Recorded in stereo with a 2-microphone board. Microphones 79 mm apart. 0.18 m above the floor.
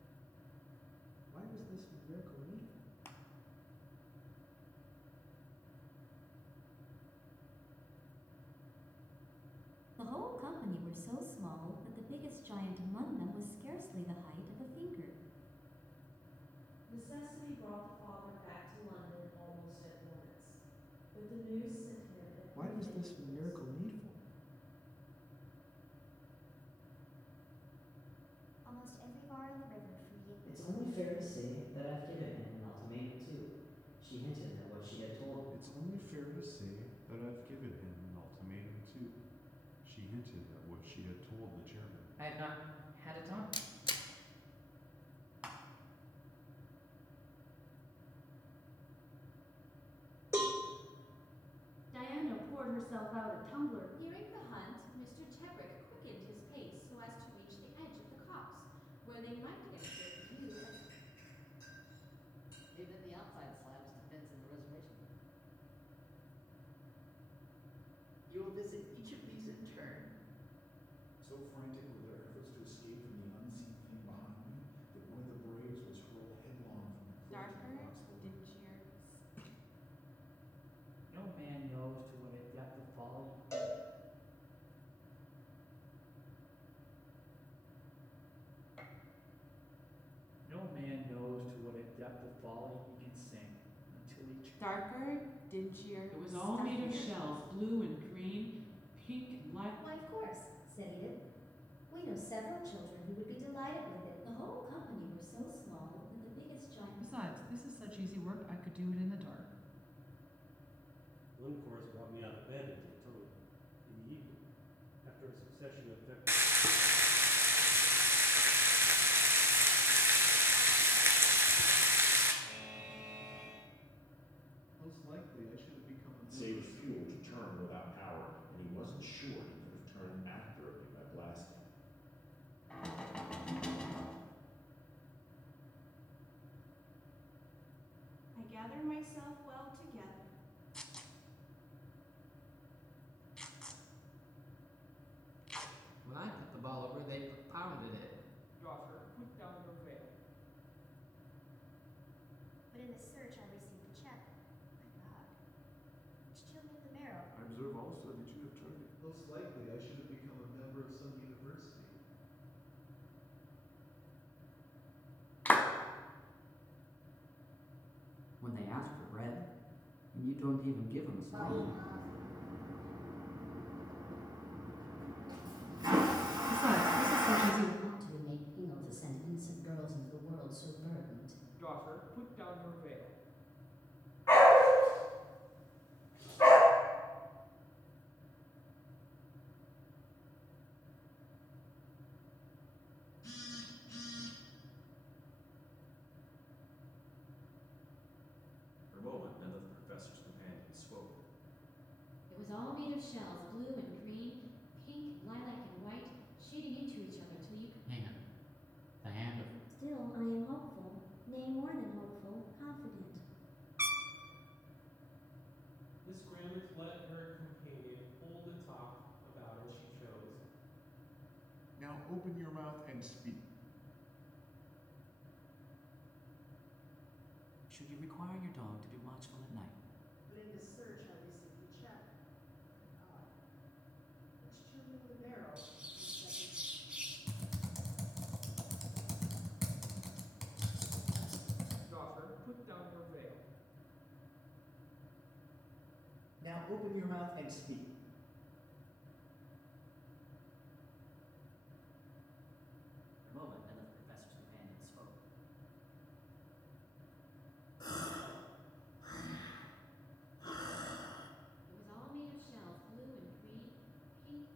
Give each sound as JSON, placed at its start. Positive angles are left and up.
{"t": 1.3, "sound": "a man speaking", "side_deg": -10, "distance_m": 2.5}
{"t": 3.0, "sound": "crushing", "side_deg": 30, "distance_m": 0.7}
{"t": 10.0, "sound": "a woman speaking", "side_deg": -30, "distance_m": 1.2}
{"t": 16.9, "sound": "a woman speaking", "side_deg": 60, "distance_m": 3.5}
{"t": 22.6, "sound": "a man speaking", "side_deg": 5, "distance_m": 1.1}
{"t": 28.6, "sound": "a woman speaking", "side_deg": 25, "distance_m": 1.4}
{"t": 30.4, "sound": "a man speaking", "side_deg": 60, "distance_m": 3.5}
{"t": 35.5, "sound": "a man speaking", "side_deg": -25, "distance_m": 1.1}
{"t": 42.2, "sound": "a man speaking", "side_deg": -35, "distance_m": 3.0}
{"t": 43.5, "sound": "a camera shutter", "side_deg": 80, "distance_m": 0.6}
{"t": 45.4, "sound": "crushing", "side_deg": -15, "distance_m": 1.8}
{"t": 50.3, "sound": "a cowbell", "side_deg": -35, "distance_m": 3.5}
{"t": 51.9, "sound": "a woman speaking", "side_deg": 0, "distance_m": 1.4}
{"t": 54.0, "sound": "a woman speaking", "side_deg": 55, "distance_m": 3.0}
{"t": 59.8, "sound": "a clink", "side_deg": 55, "distance_m": 4.0}
{"t": 62.7, "sound": "a man speaking", "side_deg": 10, "distance_m": 1.6}
{"t": 68.3, "sound": "a man speaking", "side_deg": -45, "distance_m": 2.5}
{"t": 71.2, "sound": "a man speaking", "side_deg": 70, "distance_m": 4.5}
{"t": 77.3, "sound": "a woman speaking", "side_deg": 20, "distance_m": 1.1}
{"t": 79.4, "sound": "a splash", "side_deg": 25, "distance_m": 1.0}
{"t": 81.1, "sound": "a man speaking", "side_deg": -35, "distance_m": 1.7}
{"t": 83.5, "sound": "a cowbell", "side_deg": 40, "distance_m": 2.0}
{"t": 88.8, "sound": "a gunshot", "side_deg": 10, "distance_m": 1.8}
{"t": 90.5, "sound": "a man speaking", "side_deg": -15, "distance_m": 2.5}
{"t": 94.6, "sound": "a woman speaking", "side_deg": 30, "distance_m": 1.2}
{"t": 96.1, "sound": "a woman speaking", "side_deg": -10, "distance_m": 1.4}
{"t": 99.8, "sound": "a woman speaking", "side_deg": 45, "distance_m": 3.5}
{"t": 104.2, "sound": "a woman speaking", "side_deg": 65, "distance_m": 3.5}
{"t": 107.0, "sound": "a woman speaking", "side_deg": -15, "distance_m": 1.0}
{"t": 111.4, "sound": "a man speaking", "side_deg": -50, "distance_m": 1.7}
{"t": 116.3, "sound": "frying", "side_deg": -35, "distance_m": 0.9}
{"t": 122.4, "sound": "a buzzer", "side_deg": -5, "distance_m": 2.5}
{"t": 124.8, "sound": "a man speaking", "side_deg": 20, "distance_m": 1.0}
{"t": 126.2, "sound": "a man speaking", "side_deg": 55, "distance_m": 4.5}
{"t": 132.7, "sound": "knocking", "side_deg": 10, "distance_m": 0.7}
{"t": 138.3, "sound": "a woman speaking", "side_deg": 10, "distance_m": 1.6}
{"t": 140.7, "sound": "tearing paper", "side_deg": 10, "distance_m": 0.7}
{"t": 146.1, "sound": "a man speaking", "side_deg": -40, "distance_m": 1.4}
{"t": 148.6, "sound": "a woman speaking", "side_deg": 30, "distance_m": 1.6}
{"t": 152.7, "sound": "a woman speaking", "side_deg": 0, "distance_m": 1.2}
{"t": 157.3, "sound": "a man speaking", "side_deg": 25, "distance_m": 1.2}
{"t": 159.0, "sound": "a man speaking", "side_deg": 45, "distance_m": 2.5}
{"t": 165.4, "sound": "a clap", "side_deg": 20, "distance_m": 0.8}
{"t": 168.4, "sound": "a man speaking", "side_deg": 35, "distance_m": 1.5}
{"t": 171.3, "sound": "a toilet flushing", "side_deg": -60, "distance_m": 1.6}
{"t": 176.5, "sound": "a woman speaking", "side_deg": -20, "distance_m": 1.4}
{"t": 177.8, "sound": "a woman speaking", "side_deg": 65, "distance_m": 4.5}
{"t": 181.6, "sound": "a woman speaking", "side_deg": 15, "distance_m": 1.4}
{"t": 184.3, "sound": "a dog barking", "side_deg": 45, "distance_m": 3.5}
{"t": 193.2, "sound": "a phone buzzing", "side_deg": 45, "distance_m": 2.5}
{"t": 198.9, "sound": "a man speaking", "side_deg": 55, "distance_m": 3.0}
{"t": 202.3, "sound": "a woman speaking", "side_deg": 50, "distance_m": 4.0}
{"t": 207.9, "sound": "a man speaking", "side_deg": -20, "distance_m": 1.4}
{"t": 209.7, "sound": "a woman speaking", "side_deg": 45, "distance_m": 2.5}
{"t": 213.8, "sound": "a trumpet", "side_deg": -30, "distance_m": 0.6}
{"t": 216.1, "sound": "a man speaking", "side_deg": 40, "distance_m": 4.5}
{"t": 221.8, "sound": "a man speaking", "side_deg": -15, "distance_m": 1.0}
{"t": 227.7, "sound": "a man speaking", "side_deg": 5, "distance_m": 1.1}
{"t": 230.3, "sound": "a woman speaking", "side_deg": 50, "distance_m": 2.5}
{"t": 235.6, "sound": "a bird", "side_deg": -15, "distance_m": 0.9}
{"t": 237.3, "sound": "typing on a keyboard", "side_deg": -5, "distance_m": 1.1}
{"t": 241.9, "sound": "a woman speaking", "side_deg": -45, "distance_m": 1.9}
{"t": 246.4, "sound": "a man speaking", "side_deg": -70, "distance_m": 3.0}
{"t": 253.2, "sound": "a man speaking", "side_deg": -45, "distance_m": 2.5}
{"t": 257.8, "sound": "a gasp", "side_deg": 60, "distance_m": 1.0}
{"t": 261.7, "sound": "a woman speaking", "side_deg": 20, "distance_m": 1.9}